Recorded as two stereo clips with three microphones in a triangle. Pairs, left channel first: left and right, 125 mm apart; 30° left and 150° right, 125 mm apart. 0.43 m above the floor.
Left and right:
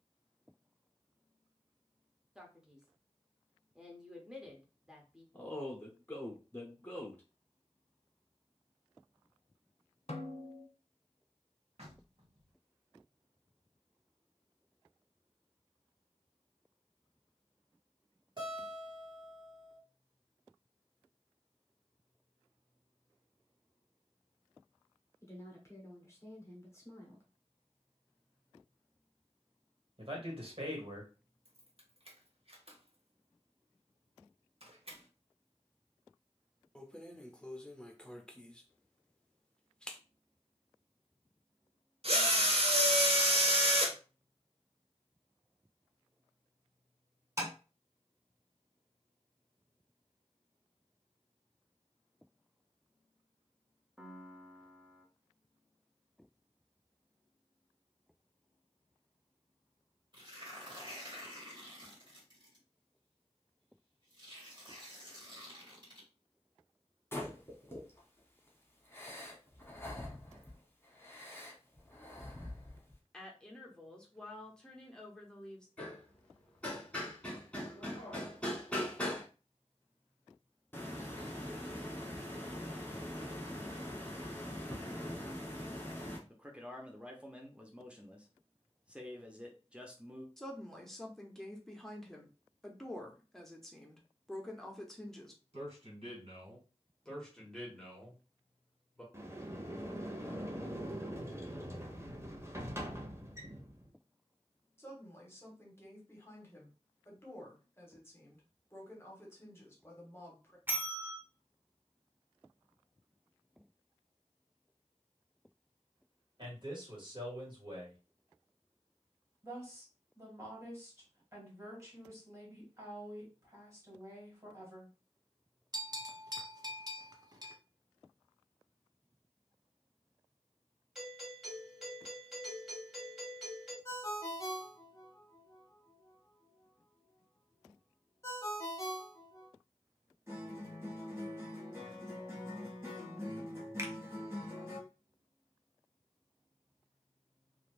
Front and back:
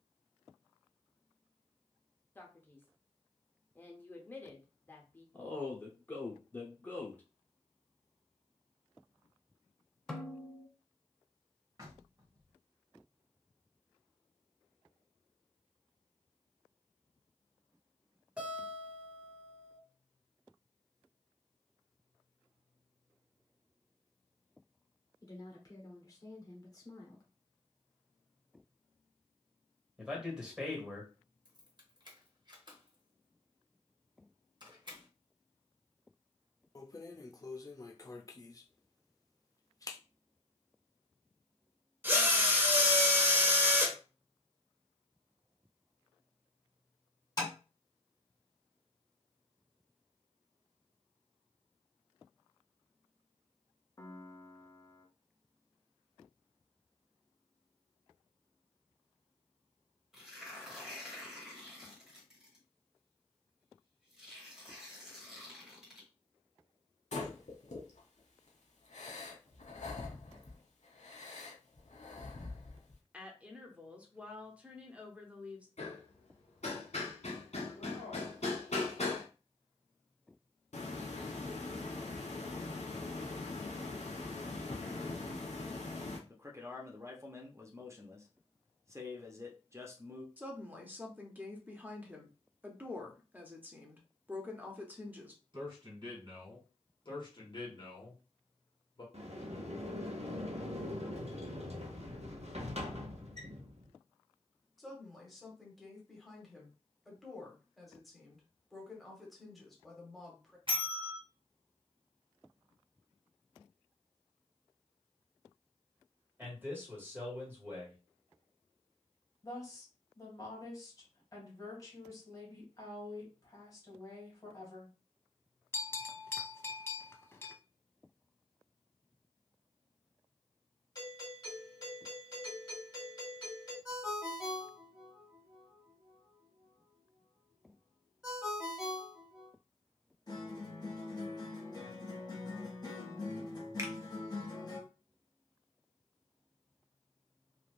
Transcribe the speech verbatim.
Socrates. And you admitted that the... Oh, the goat, the goat. You did not appear to understand him, but smiled. If I did the spade work, open it and close in my car keys. Intervals while turning over the leaves. The crooked arm of the rifleman was motionless, save as it just moved. Suddenly something gave behind him, a door, as it seemed, broken off its hinges. Thurston did know. Thurston did know. But... Suddenly something gave behind him, a door, as it seemed, broken off its hinges by the mob prick. And this was Selwyn's way. Thus the modest and virtuous Lady Owly passed away forever.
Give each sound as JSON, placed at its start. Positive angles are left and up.
{"t": 2.4, "sound": "a man speaking", "azimuth_deg": -15, "distance_m": 0.8}
{"t": 5.3, "sound": "a man speaking", "azimuth_deg": 65, "distance_m": 0.8}
{"t": 10.1, "sound": "a snare drum", "azimuth_deg": 115, "distance_m": 0.6}
{"t": 11.8, "sound": "knocking", "azimuth_deg": -100, "distance_m": 1.4}
{"t": 18.4, "sound": "a guitar", "azimuth_deg": -75, "distance_m": 1.9}
{"t": 25.2, "sound": "a woman speaking", "azimuth_deg": 50, "distance_m": 1.0}
{"t": 30.0, "sound": "a man speaking", "azimuth_deg": -65, "distance_m": 1.5}
{"t": 31.4, "sound": "keys jangling", "azimuth_deg": -105, "distance_m": 0.8}
{"t": 36.8, "sound": "keys jangling", "azimuth_deg": 15, "distance_m": 0.5}
{"t": 42.0, "sound": "a drill", "azimuth_deg": -80, "distance_m": 1.0}
{"t": 47.4, "sound": "tapping", "azimuth_deg": -25, "distance_m": 1.8}
{"t": 54.0, "sound": "a piano", "azimuth_deg": -15, "distance_m": 0.5}
{"t": 60.1, "sound": "tearing paper", "azimuth_deg": -65, "distance_m": 1.9}
{"t": 67.1, "sound": "breathing", "azimuth_deg": 20, "distance_m": 0.8}
{"t": 73.1, "sound": "a woman speaking", "azimuth_deg": 160, "distance_m": 0.9}
{"t": 75.8, "sound": "hammering", "azimuth_deg": 10, "distance_m": 1.3}
{"t": 80.7, "sound": "a hiss", "azimuth_deg": 20, "distance_m": 0.9}
{"t": 86.3, "sound": "a man speaking", "azimuth_deg": -155, "distance_m": 0.7}
{"t": 90.4, "sound": "a woman speaking", "azimuth_deg": 170, "distance_m": 0.7}
{"t": 95.5, "sound": "a man speaking", "azimuth_deg": -110, "distance_m": 1.9}
{"t": 97.0, "sound": "a man speaking", "azimuth_deg": 10, "distance_m": 1.4}
{"t": 99.1, "sound": "a sliding door", "azimuth_deg": -155, "distance_m": 0.6}
{"t": 104.8, "sound": "a woman speaking", "azimuth_deg": 120, "distance_m": 1.1}
{"t": 110.7, "sound": "a bell", "azimuth_deg": -155, "distance_m": 0.7}
{"t": 116.4, "sound": "a man speaking", "azimuth_deg": -85, "distance_m": 1.8}
{"t": 119.4, "sound": "a woman speaking", "azimuth_deg": -30, "distance_m": 2.0}
{"t": 125.7, "sound": "a bell", "azimuth_deg": -40, "distance_m": 0.5}
{"t": 130.9, "sound": "a doorbell", "azimuth_deg": -5, "distance_m": 2.5}
{"t": 133.8, "sound": "a ringtone", "azimuth_deg": 135, "distance_m": 1.0}
{"t": 140.3, "sound": "a guitar", "azimuth_deg": -25, "distance_m": 1.4}
{"t": 143.8, "sound": "a finger snap", "azimuth_deg": -125, "distance_m": 0.6}